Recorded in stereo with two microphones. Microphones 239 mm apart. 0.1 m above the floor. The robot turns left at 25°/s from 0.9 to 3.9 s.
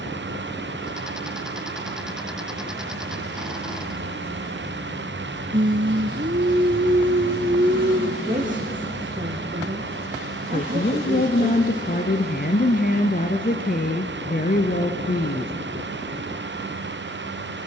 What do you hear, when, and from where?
5.5 s singing: 40° right (ahead or behind), 1.1 m
8.2 s a woman speaking: 35° right (ahead or behind), 3 m
10.5 s a woman speaking: 40° left (ahead or behind), 1.5 m